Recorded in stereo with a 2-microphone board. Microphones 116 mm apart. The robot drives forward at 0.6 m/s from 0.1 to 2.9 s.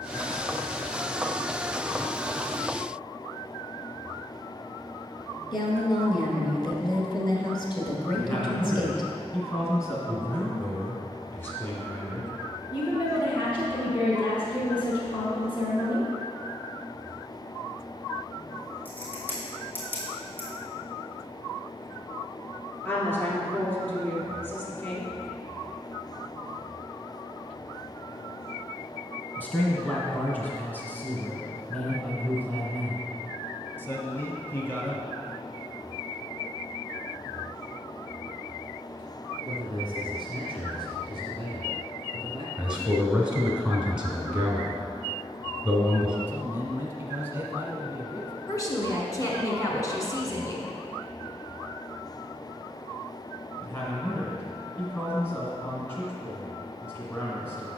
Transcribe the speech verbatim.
Down the long avenue that led from the house to the great entrance gate. He calls himself a root-bower, exclaimed Heinrich. You remember the hatchet that we buried last year with such pomp and ceremony? And that I'm important to you, Sister King. A string of black barges passed the seaward, manned by blue-clad men. Suddenly, he got up. Whether this is a snatcher is debatable. As for the rest of the contents of the galley, though on the whole, personally, I can't make out what she sees in you. Having heard it, he called himself on the church board, Mister Brown said.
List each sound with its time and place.
5.5 s a woman speaking: 40° left (ahead or behind), 1.5 m
8.2 s a man speaking: 25° left (ahead or behind), 1.7 m
10.1 s a man speaking: 20° left (ahead or behind), 1.8 m
12.7 s a woman speaking: 40° left (ahead or behind), 1.4 m
18.9 s a crack: 15° left (ahead or behind), 2 m
22.9 s a woman speaking: 15° left (ahead or behind), 2 m
29.4 s a man speaking: 15° left (ahead or behind), 1.4 m
33.8 s a man speaking: 20° left (ahead or behind), 1.0 m
39.5 s a man speaking: 40° right (ahead or behind), 2.0 m
42.6 s a man speaking: 10° right (ahead or behind), 1.3 m
46.3 s a man speaking: 20° right (ahead or behind), 1.3 m
48.5 s a woman speaking: 30° left (ahead or behind), 1.4 m
53.6 s a man speaking: 20° left (ahead or behind), 1.8 m